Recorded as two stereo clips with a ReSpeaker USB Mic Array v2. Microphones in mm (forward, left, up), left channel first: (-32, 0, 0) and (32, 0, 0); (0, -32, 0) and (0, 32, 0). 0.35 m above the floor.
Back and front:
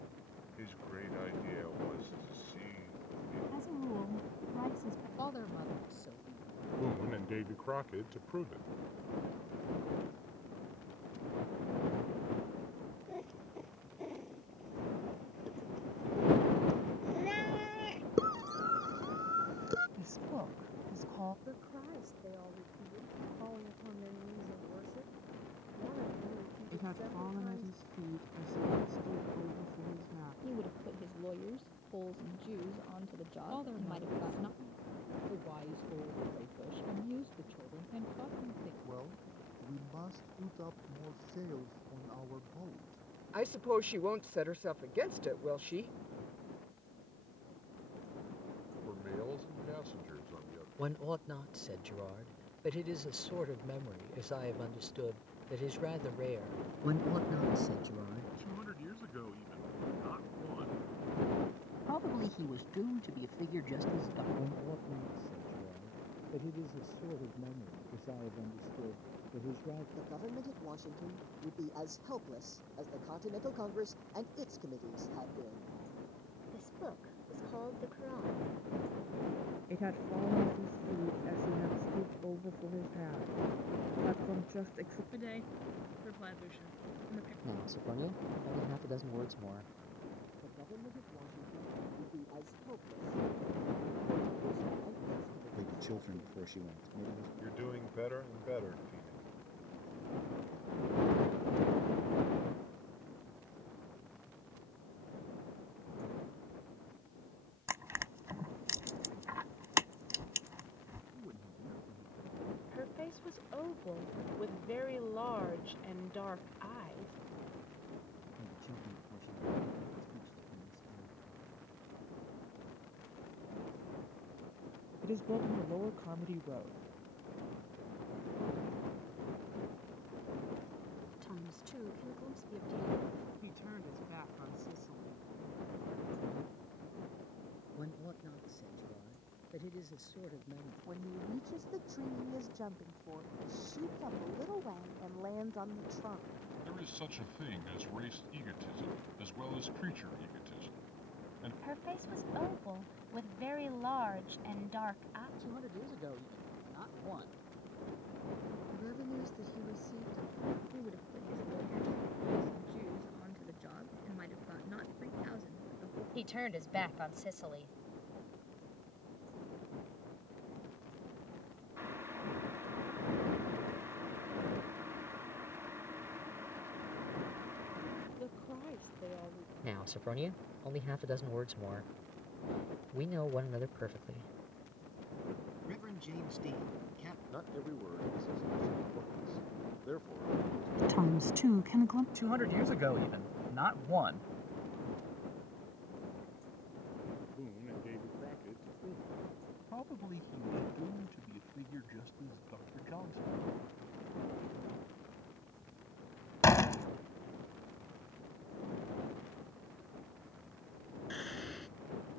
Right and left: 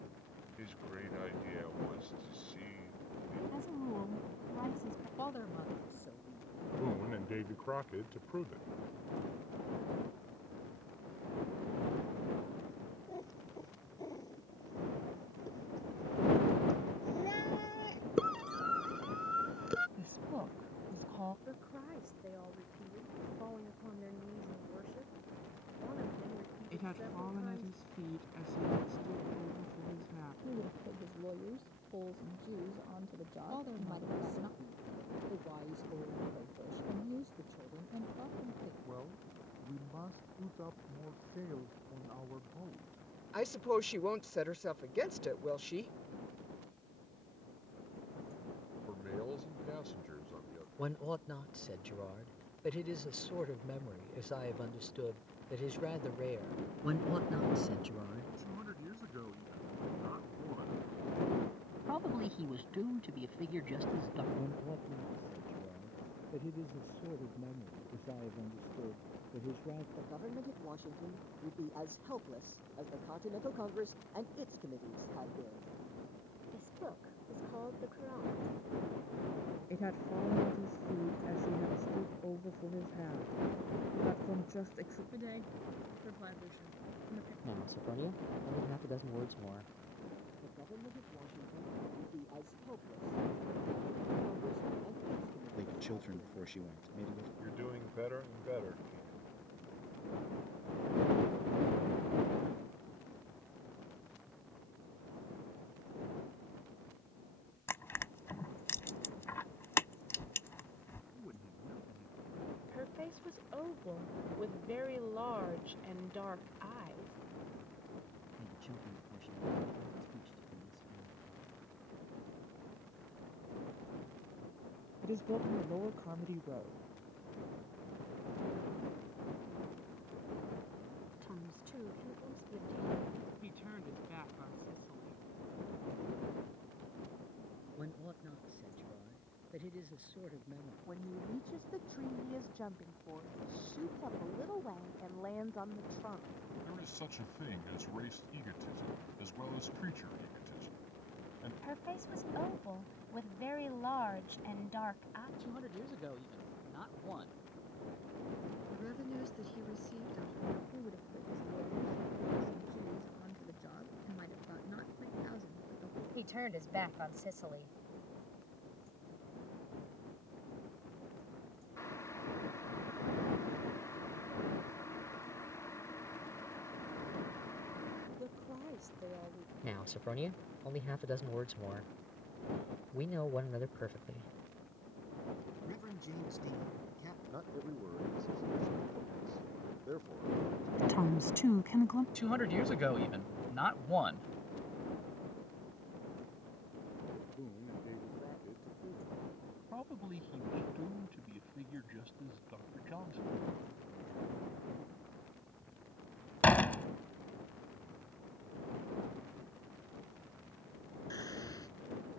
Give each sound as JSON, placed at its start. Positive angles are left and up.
{"t": 0.6, "sound": "a man speaking", "azimuth_deg": 150}
{"t": 3.5, "sound": "a woman speaking", "azimuth_deg": -135}
{"t": 5.2, "sound": "a woman speaking", "azimuth_deg": -145}
{"t": 6.8, "sound": "a man speaking", "azimuth_deg": -95}
{"t": 13.1, "sound": "a cat meowing", "azimuth_deg": -85}
{"t": 18.2, "sound": "a scream", "azimuth_deg": 10}
{"t": 20.0, "sound": "a woman speaking", "azimuth_deg": 35}
{"t": 21.4, "sound": "a woman speaking", "azimuth_deg": 15}
{"t": 26.7, "sound": "a woman speaking", "azimuth_deg": 0}
{"t": 30.4, "sound": "a woman speaking", "azimuth_deg": 95}
{"t": 33.5, "sound": "a woman speaking", "azimuth_deg": 70}
{"t": 38.8, "sound": "a man speaking", "azimuth_deg": 30}
{"t": 43.3, "sound": "a woman speaking", "azimuth_deg": -5}
{"t": 48.9, "sound": "a man speaking", "azimuth_deg": 20}
{"t": 50.8, "sound": "a man speaking", "azimuth_deg": -50}
{"t": 56.8, "sound": "a man speaking", "azimuth_deg": 5}
{"t": 58.4, "sound": "a man speaking", "azimuth_deg": 115}
{"t": 61.9, "sound": "a man speaking", "azimuth_deg": 155}
{"t": 64.4, "sound": "a man speaking", "azimuth_deg": -145}
{"t": 70.0, "sound": "a man speaking", "azimuth_deg": 30}
{"t": 76.5, "sound": "a woman speaking", "azimuth_deg": 110}
{"t": 79.7, "sound": "a woman speaking", "azimuth_deg": -55}
{"t": 85.1, "sound": "a woman speaking", "azimuth_deg": 105}
{"t": 87.4, "sound": "a man speaking", "azimuth_deg": -35}
{"t": 90.4, "sound": "a man speaking", "azimuth_deg": 10}
{"t": 95.5, "sound": "a man speaking", "azimuth_deg": -5}
{"t": 97.4, "sound": "a man speaking", "azimuth_deg": 120}
{"t": 107.7, "sound": "crushing", "azimuth_deg": -40}
{"t": 111.1, "sound": "a man speaking", "azimuth_deg": -10}
{"t": 112.7, "sound": "a woman speaking", "azimuth_deg": 135}
{"t": 118.4, "sound": "a man speaking", "azimuth_deg": 175}
{"t": 125.0, "sound": "a woman speaking", "azimuth_deg": 50}
{"t": 131.1, "sound": "a woman speaking", "azimuth_deg": 70}
{"t": 133.4, "sound": "a woman speaking", "azimuth_deg": 30}
{"t": 137.8, "sound": "a man speaking", "azimuth_deg": 155}
{"t": 140.9, "sound": "a woman speaking", "azimuth_deg": -20}
{"t": 146.7, "sound": "a man speaking", "azimuth_deg": -65}
{"t": 151.6, "sound": "a woman speaking", "azimuth_deg": -50}
{"t": 155.4, "sound": "a man speaking", "azimuth_deg": -5}
{"t": 158.7, "sound": "a woman speaking", "azimuth_deg": -175}
{"t": 160.7, "sound": "a woman speaking", "azimuth_deg": -75}
{"t": 166.2, "sound": "a woman speaking", "azimuth_deg": 85}
{"t": 171.8, "sound": "boiling", "azimuth_deg": -50}
{"t": 178.2, "sound": "a woman speaking", "azimuth_deg": 120}
{"t": 179.6, "sound": "a man speaking", "azimuth_deg": -45}
{"t": 185.7, "sound": "a man speaking", "azimuth_deg": -100}
{"t": 187.3, "sound": "a man speaking", "azimuth_deg": 105}
{"t": 190.8, "sound": "a woman speaking", "azimuth_deg": -45}
{"t": 192.2, "sound": "a man speaking", "azimuth_deg": -15}
{"t": 197.4, "sound": "a man speaking", "azimuth_deg": -100}
{"t": 199.7, "sound": "a man speaking", "azimuth_deg": 150}
{"t": 206.4, "sound": "a door slam", "azimuth_deg": -150}
{"t": 211.1, "sound": "whispering", "azimuth_deg": -90}